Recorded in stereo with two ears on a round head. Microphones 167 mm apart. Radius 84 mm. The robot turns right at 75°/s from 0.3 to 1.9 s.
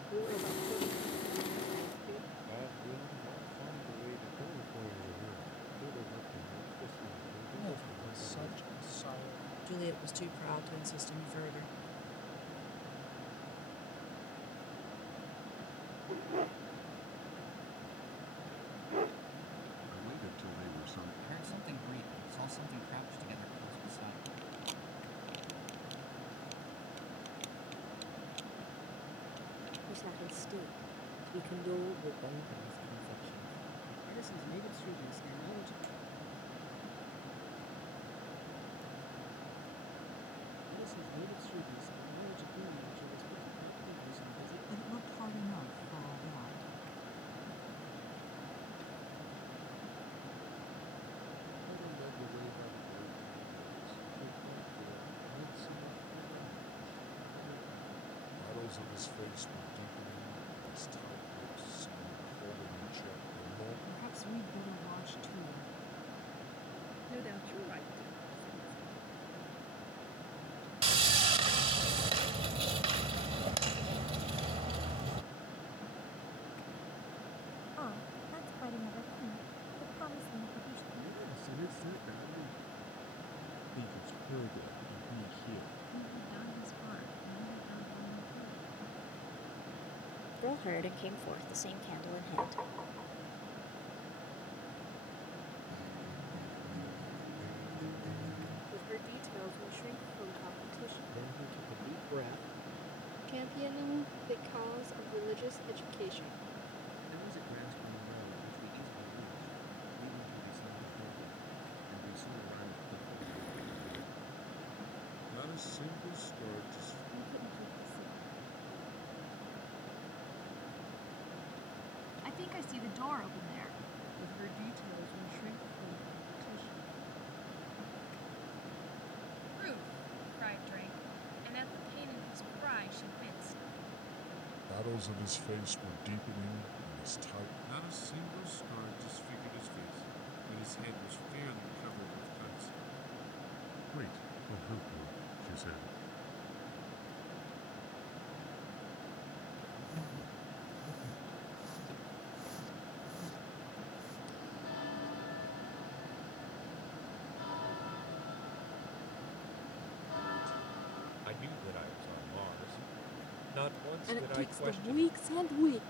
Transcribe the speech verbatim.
Juliet was too proud to insist any further. I waited till they were some. I heard something breathe. Saw something crouched together close beside me. Wish I could stay. We condole with Bunbury's infections. Artisan's native shrewdness and knowledge of Artisan's native shrewdness and knowledge of human nature was put to practical use in busy. It looked hard enough for all that. Having led the way by the great mountains, to a point where I'd seen it all. Battles of his face were deepening, his tight lips seemed holding in check the more. Perhaps we'd better watch too. No doubt you're right. Oh, that's quite another thing. The promising of the future. Yes, and it's that badly. I think it's further than me here. He had done his part, and he had done one more. Burl heard and came forth, the same candle in hand. With her details, we shrink from competition. Then he took a deep breath. Championing the cause of religious education. There was a grass green road which we easily reached, leading to the side of the building, and we soon arrived at the foot of the building. Not a single star just. We couldn't keep the secret. I think I see the door open there. With her details, we shrink from competition. Ruth, cried Drake, and at the pain in his cry she winced. Battles of his face were deepening, and his tight. Not a single scar disfigured his face, but his head was fairly covered with cuts. Wait, I'll help you, she said. I knew that I was on Mars. Not once and did I question. And it takes them weeks and weeks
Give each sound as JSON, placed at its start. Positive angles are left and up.
{"t": 0.1, "sound": "a man speaking", "azimuth_deg": 135}
{"t": 2.5, "sound": "a man speaking", "side_deg": -20}
{"t": 4.4, "sound": "a man speaking", "side_deg": -15}
{"t": 7.5, "sound": "a woman speaking", "side_deg": 25}
{"t": 9.7, "sound": "a woman speaking", "side_deg": 45}
{"t": 16.1, "sound": "a dog barking", "side_deg": -40}
{"t": 19.9, "sound": "a man speaking", "side_deg": -80}
{"t": 21.2, "sound": "a man speaking", "side_deg": -40}
{"t": 24.2, "sound": "crushing", "side_deg": -40}
{"t": 29.9, "sound": "a woman speaking", "side_deg": -40}
{"t": 32.2, "sound": "a man speaking", "side_deg": -40}
{"t": 34.1, "sound": "a man speaking", "side_deg": 55}
{"t": 35.8, "sound": "dripping", "side_deg": -55}
{"t": 40.7, "sound": "a man speaking", "side_deg": -80}
{"t": 44.7, "sound": "a woman speaking", "side_deg": 20}
{"t": 51.6, "sound": "a man speaking", "side_deg": -70}
{"t": 58.4, "sound": "a man speaking", "side_deg": 25}
{"t": 63.9, "sound": "a woman speaking", "side_deg": 35}
{"t": 67.1, "sound": "a woman speaking", "side_deg": -10}
{"t": 70.8, "sound": "sawing", "side_deg": -30}
{"t": 77.8, "sound": "a woman speaking", "side_deg": 15}
{"t": 80.9, "sound": "a man speaking", "side_deg": -75}
{"t": 83.8, "sound": "a man speaking", "side_deg": 70}
{"t": 85.9, "sound": "a woman speaking", "side_deg": 75}
{"t": 90.4, "sound": "a woman speaking", "side_deg": 40}
{"t": 92.4, "sound": "tapping", "side_deg": 0}
{"t": 95.7, "sound": "a guitar", "side_deg": -55}
{"t": 98.7, "sound": "a woman speaking", "side_deg": -15}
{"t": 101.1, "sound": "a man speaking", "side_deg": -40}
{"t": 103.3, "sound": "a woman speaking", "side_deg": -40}
{"t": 107.1, "sound": "a man speaking", "side_deg": -80}
{"t": 113.2, "sound": "frying", "side_deg": 10}
{"t": 115.3, "sound": "a man speaking", "side_deg": 20}
{"t": 117.1, "sound": "a woman speaking", "side_deg": -75}
{"t": 122.2, "sound": "a woman speaking", "side_deg": -5}
{"t": 124.2, "sound": "a woman speaking", "side_deg": -50}
{"t": 129.6, "sound": "a woman speaking", "side_deg": -55}
{"t": 134.7, "sound": "a man speaking", "side_deg": -40}
{"t": 137.7, "sound": "a man speaking", "side_deg": -65}
{"t": 143.9, "sound": "a man speaking", "side_deg": 65}
{"t": 149.8, "sound": "a whoosh", "side_deg": -5}
{"t": 154.3, "sound": "a bell", "side_deg": 80}
{"t": 161.2, "sound": "a man speaking", "side_deg": -45}
{"t": 164.1, "sound": "a woman speaking", "side_deg": 20}